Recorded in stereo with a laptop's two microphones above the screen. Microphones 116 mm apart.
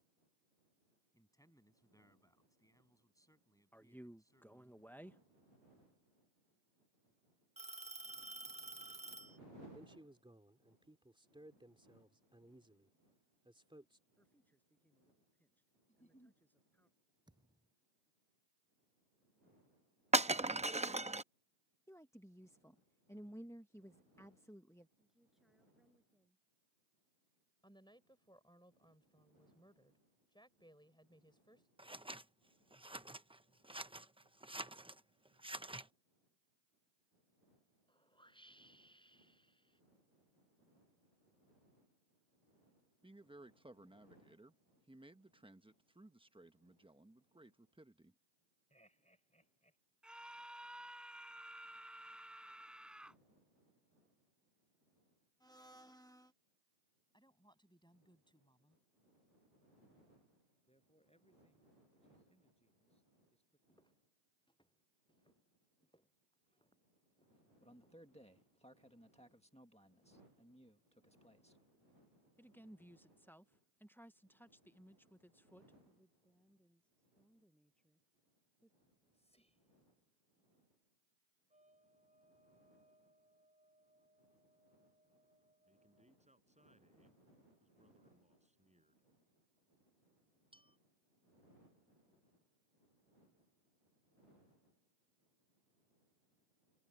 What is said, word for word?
In ten minutes or thereabouts, the animals would certainly appear. Are you going away? Then she was gone, and people stirred themselves uneasily, as folks... Her features became a little pinched, and the touches of powder... He liked to be useful, and in winter he was absolutely a... You, child, run within. On the night before Arnold Armstrong was murdered, Jack Bailey had made his first... Being a very clever navigator, he made the transit through the Strait of Magellan with great rapidity. I don't want to be done good to, Mama. Therefore, everything which is in the genus is quickly. But on the third day, Clark had an attack of snow blindness, and Mew took his place. It again views itself, and tries to touch the image with its foot. Of its Brandon's stronger nature, but... See. Making dates outside, eh? His brother-in-law sneered.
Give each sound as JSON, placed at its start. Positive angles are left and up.
{"t": 1.1, "sound": "a man speaking", "side_deg": 30}
{"t": 3.7, "sound": "a man speaking", "side_deg": 15}
{"t": 7.6, "sound": "a phone ringing", "side_deg": -60}
{"t": 9.7, "sound": "a man speaking", "side_deg": -45}
{"t": 14.2, "sound": "a man speaking", "side_deg": 15}
{"t": 15.9, "sound": "a giggle", "side_deg": 80}
{"t": 17.3, "sound": "a thud", "side_deg": -35}
{"t": 20.1, "sound": "breaking glass", "side_deg": -70}
{"t": 21.9, "sound": "a woman speaking", "side_deg": 25}
{"t": 25.0, "sound": "a woman speaking", "side_deg": 0}
{"t": 27.6, "sound": "a woman speaking", "side_deg": 40}
{"t": 31.8, "sound": "scissors", "side_deg": -50}
{"t": 37.9, "sound": "a whoosh", "side_deg": 45}
{"t": 43.0, "sound": "a man speaking", "side_deg": -50}
{"t": 48.7, "sound": "laughter", "side_deg": 80}
{"t": 50.0, "sound": "a scream", "side_deg": -10}
{"t": 55.4, "sound": "a blender", "side_deg": 30}
{"t": 57.1, "sound": "a woman speaking", "side_deg": 40}
{"t": 60.7, "sound": "a man speaking", "side_deg": 60}
{"t": 63.7, "sound": "footsteps", "side_deg": 40}
{"t": 67.6, "sound": "a man speaking", "side_deg": 60}
{"t": 72.4, "sound": "a woman speaking", "side_deg": 20}
{"t": 75.9, "sound": "a woman speaking", "side_deg": 5}
{"t": 78.8, "sound": "whispering", "side_deg": 65}
{"t": 81.5, "sound": "a trumpet", "side_deg": -85}
{"t": 85.7, "sound": "a man speaking", "side_deg": -75}
{"t": 90.5, "sound": "a bell", "side_deg": -50}